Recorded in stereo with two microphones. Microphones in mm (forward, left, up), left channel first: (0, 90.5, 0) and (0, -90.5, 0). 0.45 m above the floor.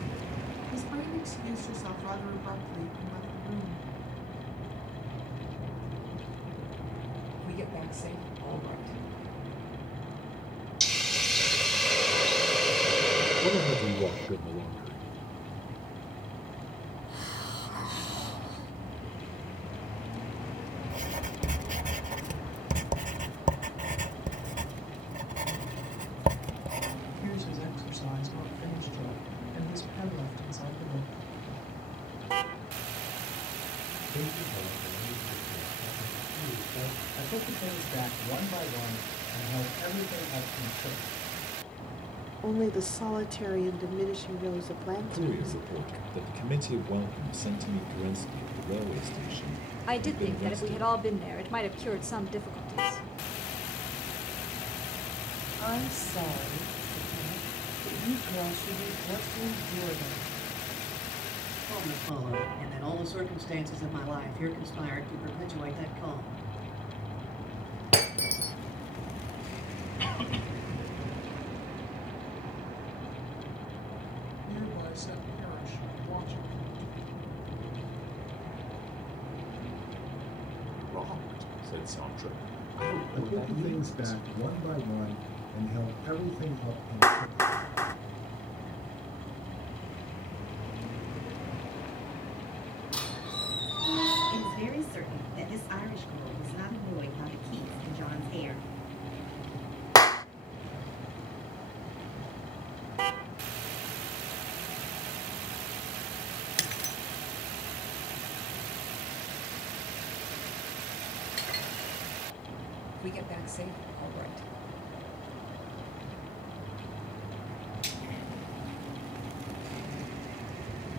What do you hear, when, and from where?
0.7 s a woman speaking: 20° right (ahead or behind), 4.5 m
7.4 s a woman speaking: 50° left (ahead or behind), 2.0 m
10.8 s a hiss: centre (ahead or behind), 1.6 m
13.4 s a man speaking: 15° left (ahead or behind), 1.3 m
17.1 s a hiss: 25° left (ahead or behind), 8.5 m
20.9 s writing: 45° right (ahead or behind), 0.6 m
27.2 s a woman speaking: 15° left (ahead or behind), 4 m
34.1 s a man speaking: 55° left (ahead or behind), 2.5 m
37.2 s a man speaking: 30° left (ahead or behind), 3.5 m
42.4 s a woman speaking: 5° left (ahead or behind), 1.0 m
45.0 s a man speaking: 50° right (ahead or behind), 1.2 m
49.9 s a woman speaking: 5° left (ahead or behind), 1.2 m
55.6 s a woman speaking: 15° left (ahead or behind), 2 m
61.7 s a man speaking: 5° right (ahead or behind), 4.5 m
67.9 s breaking glass: 35° left (ahead or behind), 2.5 m
70.0 s a cough: 10° left (ahead or behind), 3.5 m
74.5 s a woman speaking: 70° left (ahead or behind), 2.5 m
80.8 s a man speaking: 20° right (ahead or behind), 1.6 m
83.2 s a man speaking: 75° left (ahead or behind), 4 m
87.0 s a clap: 15° left (ahead or behind), 0.6 m
92.9 s a squeak: 5° left (ahead or behind), 0.6 m
94.3 s a woman speaking: 35° left (ahead or behind), 5.5 m
100.0 s a clap: 20° left (ahead or behind), 0.5 m
106.6 s breaking glass: 70° right (ahead or behind), 1.5 m
111.4 s dishes clattering: 70° left (ahead or behind), 5 m
113.0 s a woman speaking: 60° left (ahead or behind), 2.5 m
117.8 s frying: 30° left (ahead or behind), 5 m